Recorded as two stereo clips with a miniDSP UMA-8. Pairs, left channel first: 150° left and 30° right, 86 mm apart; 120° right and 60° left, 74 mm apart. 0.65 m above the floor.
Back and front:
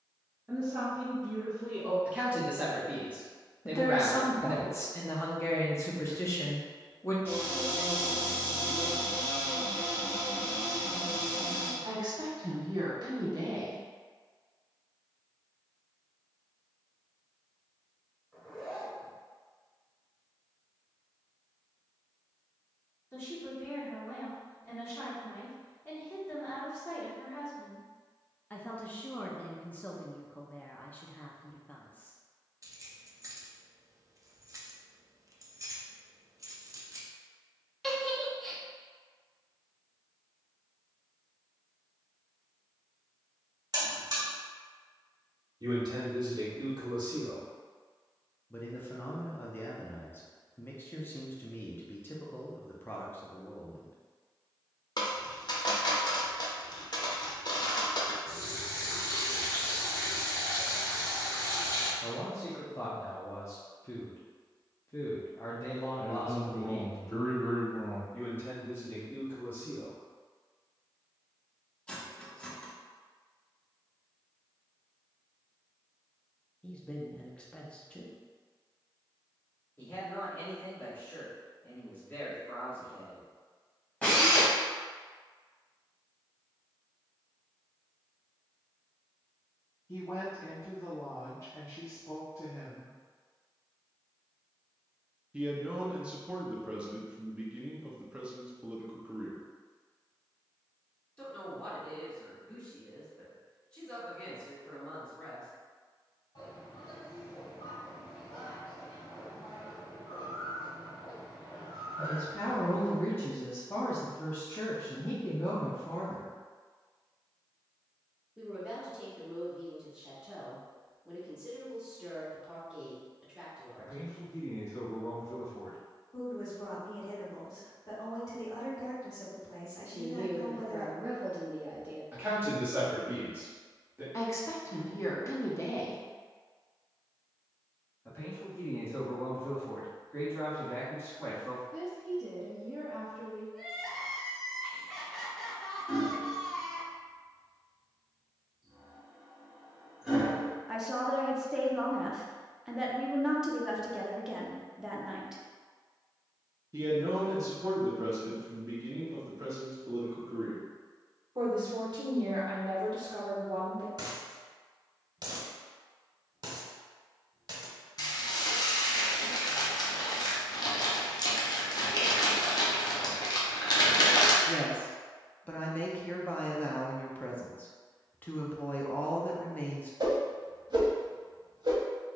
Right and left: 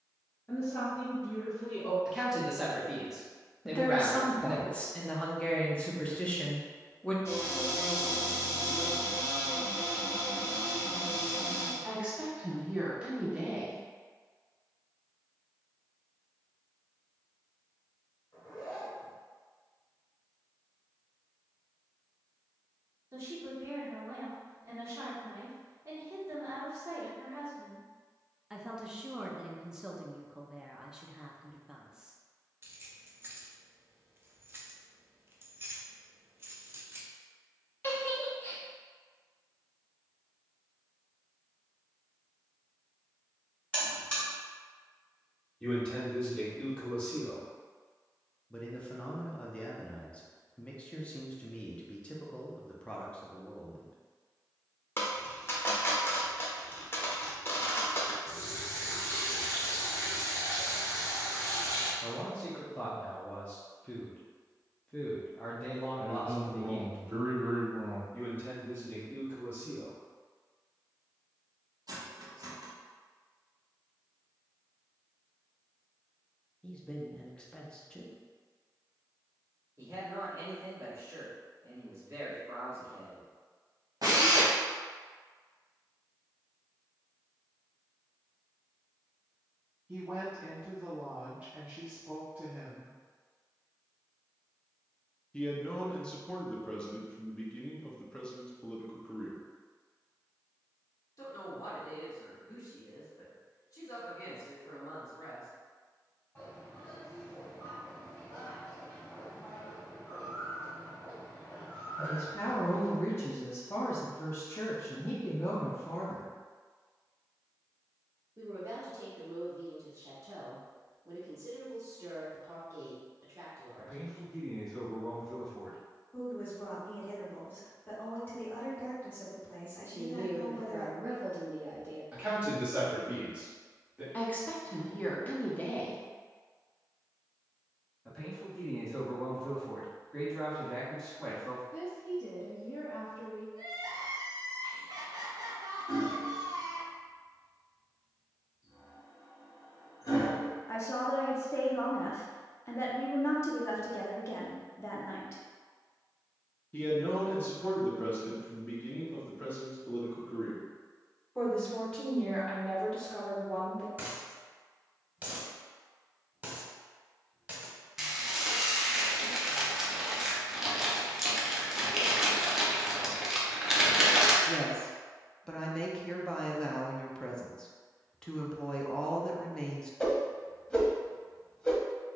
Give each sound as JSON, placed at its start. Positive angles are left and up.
{"t": 0.5, "sound": "a woman speaking", "azimuth_deg": -90, "distance_m": 1.1}
{"t": 2.0, "sound": "a man speaking", "azimuth_deg": -10, "distance_m": 0.9}
{"t": 3.6, "sound": "a woman speaking", "azimuth_deg": 180, "distance_m": 0.7}
{"t": 7.2, "sound": "a cupboard door", "azimuth_deg": -155, "distance_m": 1.2}
{"t": 11.8, "sound": "a woman speaking", "azimuth_deg": -10, "distance_m": 1.2}
{"t": 18.3, "sound": "a zipper", "azimuth_deg": -125, "distance_m": 1.9}
{"t": 23.1, "sound": "a woman speaking", "azimuth_deg": 95, "distance_m": 1.5}
{"t": 28.5, "sound": "a woman speaking", "azimuth_deg": 125, "distance_m": 0.5}
{"t": 32.6, "sound": "keys jangling", "azimuth_deg": 10, "distance_m": 0.5}
{"t": 37.8, "sound": "a giggle", "azimuth_deg": -125, "distance_m": 0.7}
{"t": 43.7, "sound": "a buzzer", "azimuth_deg": -50, "distance_m": 1.7}
{"t": 45.6, "sound": "a man speaking", "azimuth_deg": -50, "distance_m": 1.3}
{"t": 48.5, "sound": "a man speaking", "azimuth_deg": -175, "distance_m": 0.6}
{"t": 55.0, "sound": "a dropped coin", "azimuth_deg": -175, "distance_m": 0.6}
{"t": 58.3, "sound": "a running tap", "azimuth_deg": -165, "distance_m": 1.6}
{"t": 62.0, "sound": "a man speaking", "azimuth_deg": 180, "distance_m": 0.6}
{"t": 66.0, "sound": "a man speaking", "azimuth_deg": 110, "distance_m": 1.5}
{"t": 68.1, "sound": "a man speaking", "azimuth_deg": -160, "distance_m": 1.4}
{"t": 71.9, "sound": "cutlery clinking", "azimuth_deg": 70, "distance_m": 0.6}
{"t": 76.6, "sound": "a man speaking", "azimuth_deg": -160, "distance_m": 0.6}
{"t": 79.8, "sound": "a man speaking", "azimuth_deg": 90, "distance_m": 1.7}
{"t": 84.0, "sound": "a drill", "azimuth_deg": 80, "distance_m": 1.5}
{"t": 89.9, "sound": "a woman speaking", "azimuth_deg": 120, "distance_m": 0.7}
{"t": 95.3, "sound": "a man speaking", "azimuth_deg": -75, "distance_m": 0.6}
{"t": 101.2, "sound": "a woman speaking", "azimuth_deg": -135, "distance_m": 1.6}
{"t": 106.3, "sound": "a bird", "azimuth_deg": 175, "distance_m": 1.9}
{"t": 112.0, "sound": "a woman speaking", "azimuth_deg": -155, "distance_m": 0.7}
{"t": 118.4, "sound": "a woman speaking", "azimuth_deg": 45, "distance_m": 1.0}
{"t": 123.8, "sound": "a man speaking", "azimuth_deg": 155, "distance_m": 1.5}
{"t": 126.1, "sound": "a woman speaking", "azimuth_deg": -175, "distance_m": 1.5}
{"t": 129.8, "sound": "a woman speaking", "azimuth_deg": 25, "distance_m": 0.6}
{"t": 132.1, "sound": "a man speaking", "azimuth_deg": 5, "distance_m": 1.3}
{"t": 134.1, "sound": "a woman speaking", "azimuth_deg": -175, "distance_m": 0.7}
{"t": 138.1, "sound": "a man speaking", "azimuth_deg": 170, "distance_m": 1.2}
{"t": 141.7, "sound": "a woman speaking", "azimuth_deg": -110, "distance_m": 1.3}
{"t": 143.5, "sound": "crying", "azimuth_deg": 65, "distance_m": 0.6}
{"t": 145.9, "sound": "hammering", "azimuth_deg": -110, "distance_m": 1.3}
{"t": 150.7, "sound": "a woman speaking", "azimuth_deg": -110, "distance_m": 0.7}
{"t": 156.7, "sound": "a man speaking", "azimuth_deg": -65, "distance_m": 0.9}
{"t": 161.3, "sound": "a woman speaking", "azimuth_deg": -45, "distance_m": 1.3}
{"t": 164.0, "sound": "a dropped coin", "azimuth_deg": -5, "distance_m": 0.9}
{"t": 168.0, "sound": "dishes clattering", "azimuth_deg": 145, "distance_m": 0.6}
{"t": 174.5, "sound": "a woman speaking", "azimuth_deg": 180, "distance_m": 0.5}
{"t": 180.0, "sound": "a whoosh", "azimuth_deg": -45, "distance_m": 0.7}